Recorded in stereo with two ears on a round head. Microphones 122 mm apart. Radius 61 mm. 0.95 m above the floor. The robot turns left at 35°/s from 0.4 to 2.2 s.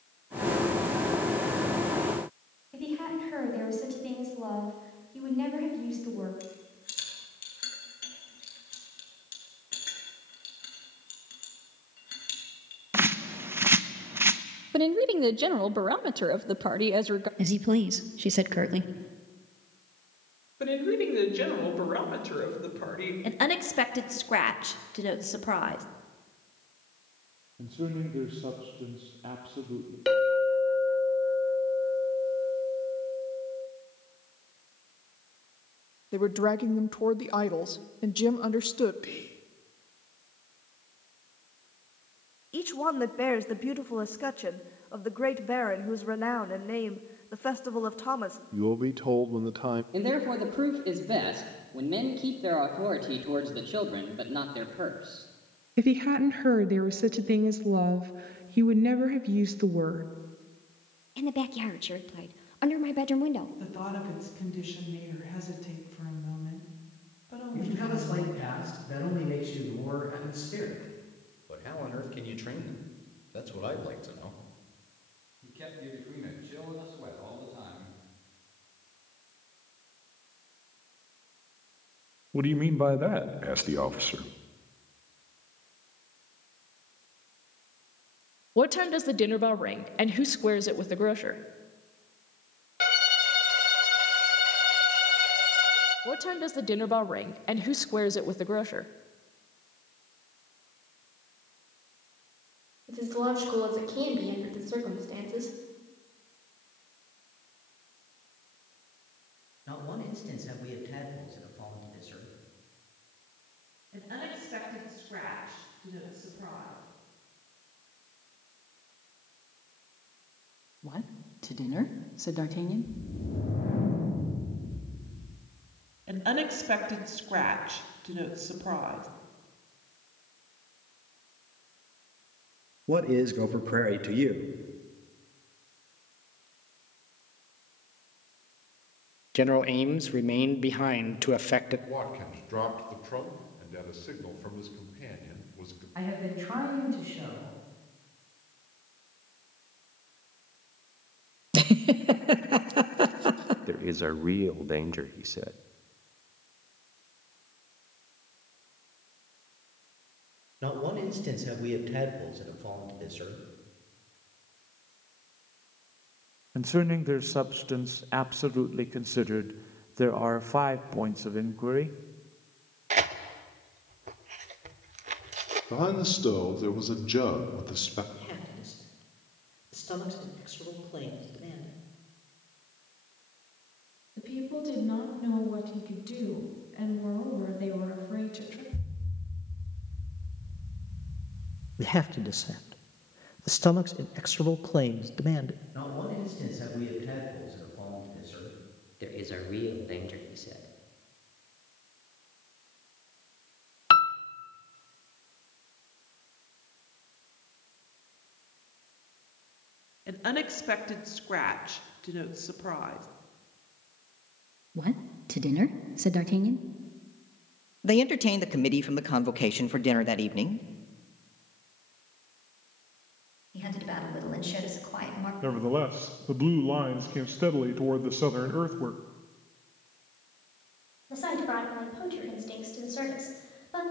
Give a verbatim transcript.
If he hadn't heard there was such a thing as love, he would never have used the word. But in reading the general barometer of the party as regards... As you please, she said curtly. But in reading the general barometer of the party... An unexpected scratch denotes surprise. Concerning their substance, absolutely. They were dragging them toward the idols, and Jim understood. Each one that bears the beautiful escutcheon of the great baron whose renown and name the festival of Thomas. You will be told when the time... And therefore the proof is best when men keep their authority towards the children, but not their purse. If he hadn't heard there was such a thing as love, he would never have used the word. In the backyard, she replied, under my bedroom window. The thought of its condition made her hesitate for a moment, but only... If you have a slight past, that only makes you more atmospheric. But how on earth can you train them? That's what I'd like to know. He kept you between a chill and a sweat all the time. What do you mean by that? Asked the officer. What time does the dinner bell ring, and who squares it with the grocer? What time does the dinner bell ring, and who squares it with the grocer? It's as logical as it can be under the circumstances. Not one instance have we of tadpoles that have fallen to this earth. An unexpected scratch denotes surprise. What? To dinner? Said D'Artagnan. An unexpected scratch denotes surprise. What is Gopher Prairie to you? General Ames remained behind to effect it. Watkins dropped the trunk and at a signal from his companion was... I have been trying to show. There is a real danger, he said. Not one instance have we of tadpoles that have fallen to this earth. Concerning their substance, absolutely considered, there are five points of inquiry. Behind the stove, there was a jug with a speck. Happiness. The stomach's inexorable claims demanded. The people did not know what he could do, and moreover, they were afraid to try. We have to descend. The stomach's inexorable claims demand it. Not one instance have we of tadpoles that have fallen to this earth. There is a real danger, he said. An unexpected scratch denotes surprise. What? To dinner? Said D'Artagnan. They entertained the committee from the convocation for dinner that evening. He hunted about a little and showed us a quiet mark. Nevertheless, the blue lines came steadily toward the southern earthwork. The sight brought my poacher instincts to the surface.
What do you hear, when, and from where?
2.7 s a woman speaking: centre (ahead or behind), 6.5 m
6.4 s a rattle: 70° left (ahead or behind), 6.5 m
12.9 s a bird: 15° right (ahead or behind), 0.9 m
14.7 s a woman speaking: 35° right (ahead or behind), 0.6 m
17.4 s a woman speaking: 55° right (ahead or behind), 1.1 m
20.6 s a woman speaking: 80° left, 5 m
23.2 s a woman speaking: 50° left (ahead or behind), 1.8 m
27.6 s a man speaking: 45° right (ahead or behind), 2.0 m
30.1 s a clink: centre (ahead or behind), 2 m
36.1 s a woman speaking: 35° left (ahead or behind), 0.9 m
39.0 s whispering: 20° left (ahead or behind), 1.1 m
42.5 s a woman speaking: 15° left (ahead or behind), 1.1 m
48.5 s a man speaking: 35° right (ahead or behind), 0.6 m
49.9 s a man speaking: 40° right (ahead or behind), 1.9 m
55.8 s a woman speaking: 75° right (ahead or behind), 0.8 m
61.2 s a woman speaking: 45° left (ahead or behind), 1.2 m
63.6 s a woman speaking: 50° left (ahead or behind), 7 m
67.5 s a man speaking: 85° left, 6.5 m
71.5 s a man speaking: 60° left (ahead or behind), 4.5 m
75.4 s a man speaking: 20° right (ahead or behind), 7.5 m
82.3 s a man speaking: 15° right (ahead or behind), 1.3 m
88.6 s a woman speaking: 60° left (ahead or behind), 1.1 m
92.8 s a violin: 65° left (ahead or behind), 2 m
96.0 s a woman speaking: 25° left (ahead or behind), 0.8 m
102.9 s a woman speaking: 25° right (ahead or behind), 5 m
109.7 s a man speaking: 80° left, 6.5 m
113.9 s a woman speaking: 65° right (ahead or behind), 7.5 m
120.8 s a woman speaking: 20° left (ahead or behind), 1.8 m
122.8 s a whoosh: 70° left (ahead or behind), 6.5 m
126.1 s a woman speaking: 55° right (ahead or behind), 2.5 m
132.9 s a man speaking: 70° right (ahead or behind), 1.4 m
139.3 s a man speaking: 60° left (ahead or behind), 0.9 m
141.9 s a man speaking: 70° left (ahead or behind), 4.5 m
145.9 s a man speaking: 20° right (ahead or behind), 7.5 m
151.5 s a giggle: 35° right (ahead or behind), 0.8 m
153.7 s a man speaking: 20° right (ahead or behind), 0.6 m
160.6 s a man speaking: 60° right (ahead or behind), 3.5 m
166.6 s a man speaking: 20° right (ahead or behind), 0.8 m
172.9 s tearing paper: 55° right (ahead or behind), 1.0 m
175.7 s a man speaking: 35° left (ahead or behind), 2.5 m
178.1 s a man speaking: 50° left (ahead or behind), 3.5 m
184.2 s a woman speaking: 85° left, 10 m
188.7 s an explosion: 25° right (ahead or behind), 1.3 m
191.8 s a man speaking: 20° left (ahead or behind), 0.5 m
195.7 s a man speaking: 80° left, 6.5 m
199.0 s a man speaking: 75° left (ahead or behind), 3.5 m
203.9 s a piano: 35° left (ahead or behind), 0.7 m
210.1 s a woman speaking: 70° left (ahead or behind), 1.8 m
214.8 s a woman speaking: 70° right (ahead or behind), 1.2 m
217.8 s a man speaking: 45° left (ahead or behind), 0.9 m
223.5 s a woman speaking: 70° left (ahead or behind), 6 m
225.4 s a man speaking: 15° right (ahead or behind), 1.0 m
231.1 s a woman speaking: 35° left (ahead or behind), 7.5 m